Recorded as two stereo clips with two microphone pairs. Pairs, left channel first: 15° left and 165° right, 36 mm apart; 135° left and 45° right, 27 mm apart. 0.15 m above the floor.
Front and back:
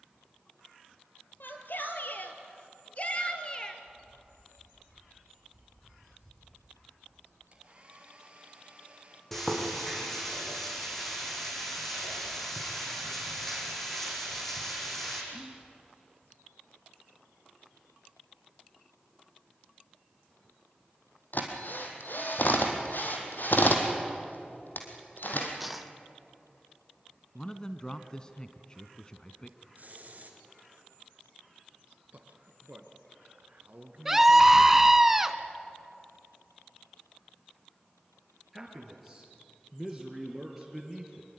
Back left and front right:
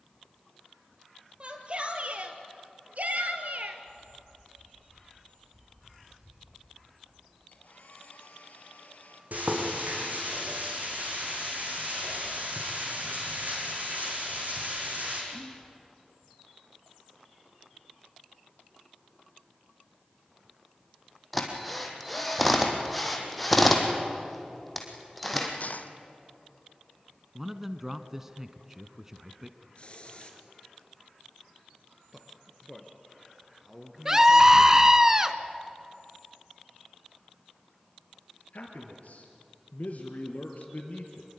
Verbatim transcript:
One of them dropped this handkerchief, which I picked. But, but, how can I... Happiness. Misery lurks beneath it.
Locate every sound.
1.4 s a shout: straight ahead, 3 m; by 3.8 s 50° right, 2.5 m
3.9 s a bird: 70° right, 8.5 m
7.5 s a hair dryer: 140° left, 3.5 m
9.3 s frying: 70° right, 4.5 m
15.3 s whispering: 155° left, 1.6 m
21.3 s a drill: 45° left, 3 m
25.6 s a dropped coin: 110° left, 0.9 m
27.4 s a man speaking: 10° right, 1.1 m
29.8 s a hiss: 175° left, 2.5 m
32.1 s a man speaking: 135° right, 2.5 m
34.0 s a scream: 95° right, 1.2 m
38.5 s a man speaking: 115° left, 2.5 m